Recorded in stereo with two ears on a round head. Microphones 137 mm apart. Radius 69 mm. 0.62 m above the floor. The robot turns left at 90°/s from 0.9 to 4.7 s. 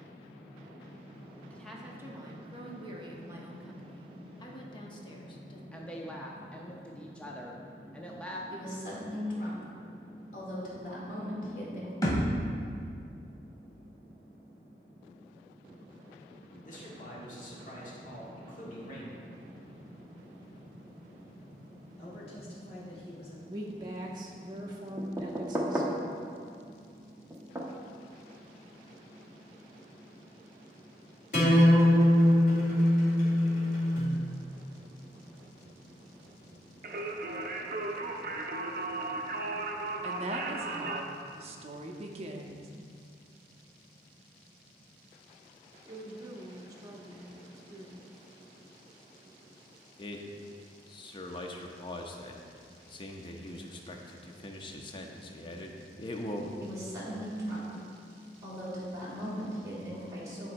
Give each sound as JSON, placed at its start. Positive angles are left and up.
{"t": 1.5, "sound": "a woman speaking", "azimuth_deg": 20, "distance_m": 0.8}
{"t": 5.7, "sound": "a woman speaking", "side_deg": 10, "distance_m": 0.5}
{"t": 8.5, "sound": "a woman speaking", "side_deg": 55, "distance_m": 2.0}
{"t": 12.0, "sound": "a thud", "side_deg": 25, "distance_m": 1.5}
{"t": 16.6, "sound": "a man speaking", "side_deg": 55, "distance_m": 1.6}
{"t": 22.0, "sound": "a woman speaking", "side_deg": 45, "distance_m": 2.5}
{"t": 23.5, "sound": "a woman speaking", "side_deg": -25, "distance_m": 0.7}
{"t": 25.0, "sound": "knocking", "side_deg": -15, "distance_m": 0.8}
{"t": 31.3, "sound": "a guitar", "side_deg": 55, "distance_m": 2.5}
{"t": 36.8, "sound": "singing", "side_deg": -60, "distance_m": 0.6}
{"t": 40.0, "sound": "a woman speaking", "side_deg": -40, "distance_m": 0.7}
{"t": 45.9, "sound": "a woman speaking", "side_deg": -20, "distance_m": 0.7}
{"t": 50.0, "sound": "a man speaking", "side_deg": 30, "distance_m": 0.6}
{"t": 56.6, "sound": "a woman speaking", "side_deg": -20, "distance_m": 2.5}